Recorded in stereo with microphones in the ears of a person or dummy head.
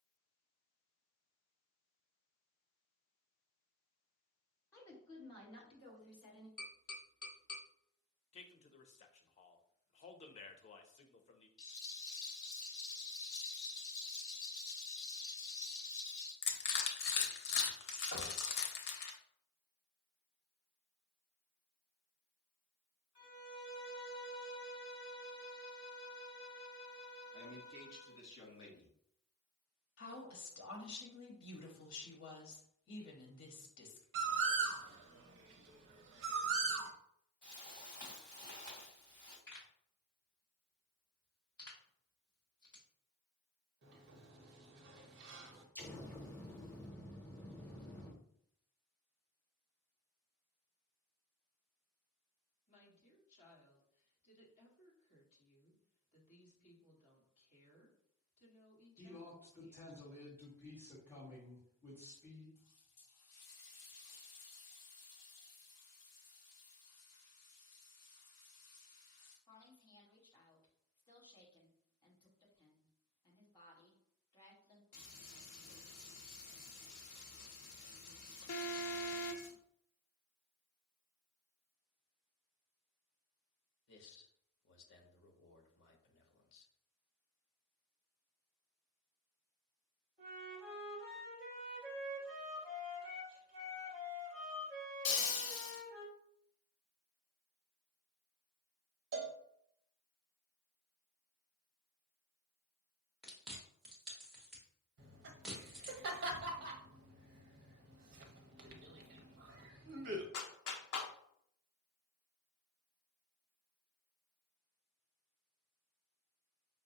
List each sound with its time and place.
4.7 s a woman speaking: 15° left (ahead or behind), 1.1 m; by 6.5 s 30° left (ahead or behind), 2 m
6.6 s tapping: 45° left (ahead or behind), 1.8 m
8.3 s a man speaking: 35° left (ahead or behind), 0.6 m
11.6 s a rattle: 45° left (ahead or behind), 1.6 m
16.4 s crushing: 55° left (ahead or behind), 0.8 m
18.1 s knocking: 60° left (ahead or behind), 1.5 m
23.1 s a violin: 25° left (ahead or behind), 1.3 m
27.3 s a man speaking: 60° left (ahead or behind), 1.6 m
30.0 s a woman speaking: 75° left (ahead or behind), 1.0 m
34.1 s a bird: 60° right (ahead or behind), 0.6 m
37.4 s a whoosh: 20° left (ahead or behind), 1.6 m
39.5 s a pop: 20° left (ahead or behind), 1.9 m
43.8 s a sliding door: 55° right (ahead or behind), 0.8 m
45.8 s an explosion: 10° left (ahead or behind), 0.6 m
52.7 s a woman speaking: 35° left (ahead or behind), 1.5 m
59.0 s a man speaking: 20° left (ahead or behind), 1.3 m
62.5 s a running tap: 40° left (ahead or behind), 1.8 m
69.5 s a woman speaking: 20° left (ahead or behind), 1.2 m
74.9 s frying: 45° left (ahead or behind), 1.8 m
78.5 s an alarm: 75° left (ahead or behind), 0.5 m
83.9 s a man speaking: 60° left (ahead or behind), 1.1 m
90.2 s a flute: 35° right (ahead or behind), 1.5 m
95.0 s frying: 70° left (ahead or behind), 1.0 m
99.1 s a cowbell: 60° right (ahead or behind), 0.8 m
103.2 s chewing: centre (ahead or behind), 1.2 m
105.0 s laughter: 55° right (ahead or behind), 1.0 m
110.3 s a clap: 55° left (ahead or behind), 0.5 m